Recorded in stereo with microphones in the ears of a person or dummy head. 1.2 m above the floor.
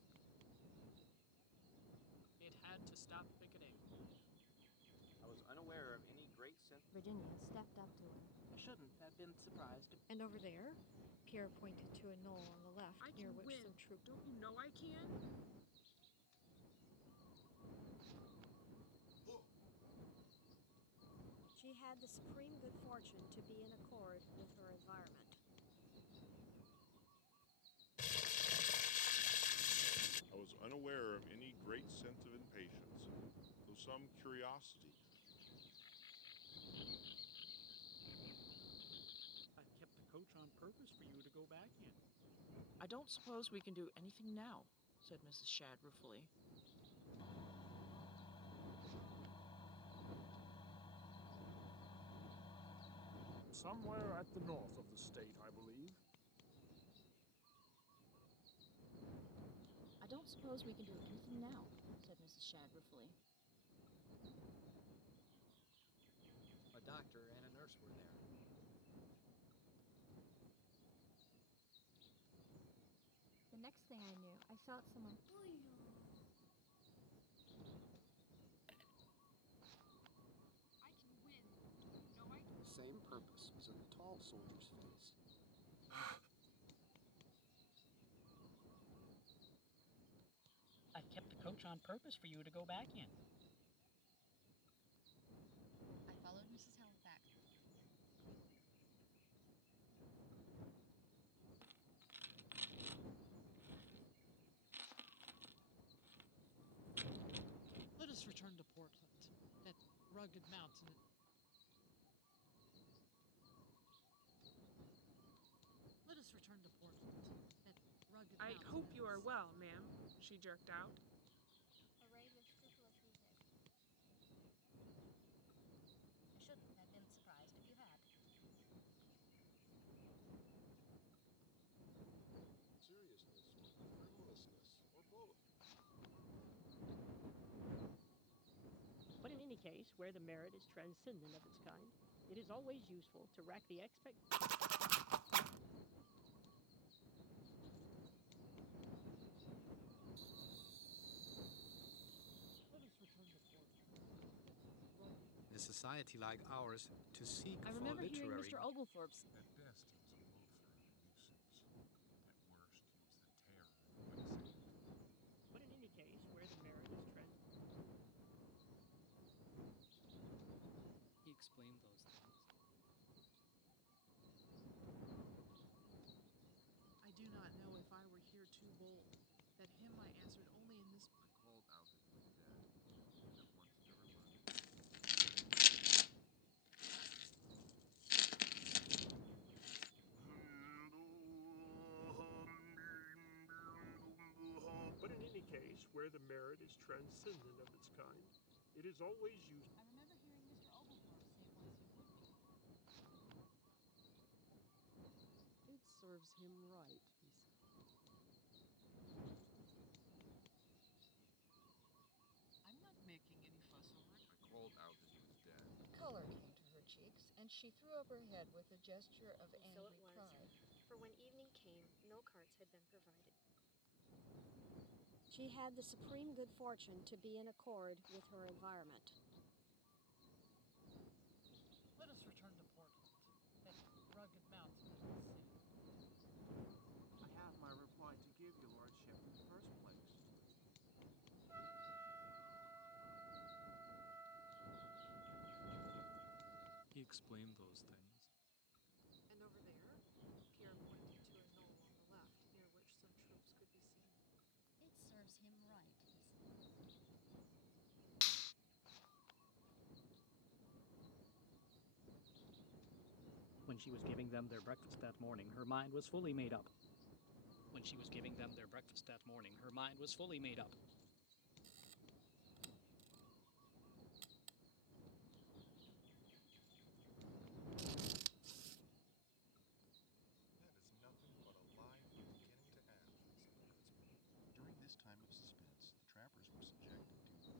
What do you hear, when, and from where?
2.4 s a woman speaking: 80° left
5.2 s a man speaking: 20° left (ahead or behind)
6.9 s a woman speaking: 75° left (ahead or behind)
8.5 s a woman speaking: 15° left (ahead or behind)
10.1 s a woman speaking: 40° left (ahead or behind)
13.0 s a woman speaking: 70° left (ahead or behind)
19.2 s a shout: 80° left
21.6 s a woman speaking: 50° left (ahead or behind)
28.0 s crumpling: 40° left (ahead or behind)
30.3 s a man speaking: 40° left (ahead or behind)
35.0 s a bird: 20° left (ahead or behind)
39.6 s a man speaking: 60° right (ahead or behind)
42.8 s a woman speaking: 5° left (ahead or behind)
47.2 s a microwave: 30° left (ahead or behind)
53.5 s a man speaking: 20° right (ahead or behind)
60.0 s a woman speaking: 25° right (ahead or behind)
66.7 s a man speaking: 15° left (ahead or behind)
73.5 s a woman speaking: 15° right (ahead or behind)
75.3 s a child speaking: 75° left (ahead or behind)
78.7 s a dropped coin: 5° right (ahead or behind)
80.8 s a woman speaking: 55° left (ahead or behind)
82.6 s a man speaking: 25° right (ahead or behind)
85.9 s a gasp: 75° right (ahead or behind)
90.9 s a man speaking: 5° left (ahead or behind)
96.1 s a woman speaking: 60° right (ahead or behind)
101.6 s a rattle: 10° right (ahead or behind)
108.0 s a man speaking: 35° left (ahead or behind)
116.1 s a man speaking: 60° right (ahead or behind)
118.4 s a woman speaking: 65° right (ahead or behind)
122.0 s a woman speaking: 15° left (ahead or behind)
126.3 s a woman speaking: 55° left (ahead or behind)
132.8 s a man speaking: 30° left (ahead or behind)
139.2 s a man speaking: centre (ahead or behind)
144.3 s a zipper: 85° right
150.2 s laughter: 40° right (ahead or behind)
152.7 s a man speaking: 35° right (ahead or behind)
155.5 s a man speaking: 65° left (ahead or behind)
157.7 s a woman speaking: 45° left (ahead or behind)
159.3 s a man speaking: 75° left (ahead or behind)
165.5 s a man speaking: 40° right (ahead or behind)
171.2 s a man speaking: 55° left (ahead or behind)
177.0 s a woman speaking: 60° right (ahead or behind)
181.2 s a man speaking: 20° right (ahead or behind)
184.5 s a rattle: 35° left (ahead or behind)
190.2 s singing: 60° right (ahead or behind)
195.0 s a man speaking: 55° left (ahead or behind)
199.8 s a woman speaking: 20° left (ahead or behind)
205.7 s a woman speaking: 15° right (ahead or behind)
212.6 s a woman speaking: 5° right (ahead or behind)
214.3 s a man speaking: 60° left (ahead or behind)
215.8 s a woman speaking: 25° right (ahead or behind)
219.6 s a woman speaking: centre (ahead or behind)
225.3 s a woman speaking: 25° right (ahead or behind)
232.0 s a man speaking: 10° right (ahead or behind)
237.2 s a woman speaking: 70° right (ahead or behind)
241.5 s a trumpet: 15° right (ahead or behind)
246.9 s a man speaking: 70° left (ahead or behind)
249.3 s a woman speaking: 85° right
254.8 s a woman speaking: 55° left (ahead or behind)
258.2 s a clap: 65° left (ahead or behind)
263.7 s a man speaking: 60° left (ahead or behind)
267.7 s a man speaking: 55° left (ahead or behind)
271.6 s a camera shutter: 45° right (ahead or behind)
277.8 s scissors: 90° right
280.6 s a man speaking: 65° left (ahead or behind)
284.6 s a man speaking: 15° left (ahead or behind)